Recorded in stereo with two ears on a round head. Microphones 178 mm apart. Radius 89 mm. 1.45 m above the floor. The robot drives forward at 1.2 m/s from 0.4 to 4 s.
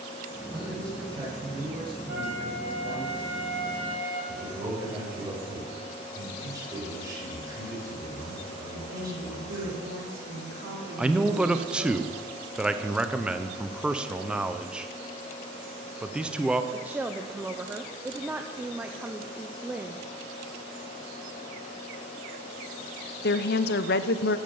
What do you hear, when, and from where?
0.5 s a man speaking: 20° right (ahead or behind), 6 m; by 3.1 s 40° right (ahead or behind), 3.5 m
2.1 s a flute: 70° right (ahead or behind), 3.5 m
4.3 s a man speaking: 20° right (ahead or behind), 5.5 m
8.7 s a woman speaking: 80° right, 3 m
11.0 s a man speaking: 5° right (ahead or behind), 0.7 m
16.7 s a woman speaking: 10° right (ahead or behind), 0.5 m
23.2 s a woman speaking: 55° left (ahead or behind), 0.6 m